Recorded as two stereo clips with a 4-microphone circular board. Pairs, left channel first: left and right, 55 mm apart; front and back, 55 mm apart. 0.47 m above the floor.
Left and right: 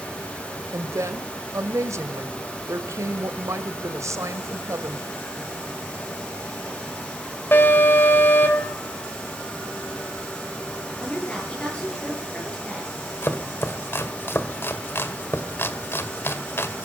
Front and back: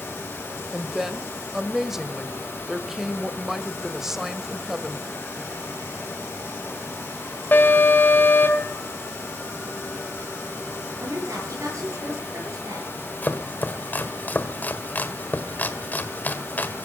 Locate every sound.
0.7 s a woman speaking: 95° right, 2.0 m
7.5 s an alarm: 50° left, 3.5 m
11.0 s a woman speaking: 160° left, 10 m
13.2 s chopping: 55° left, 1.8 m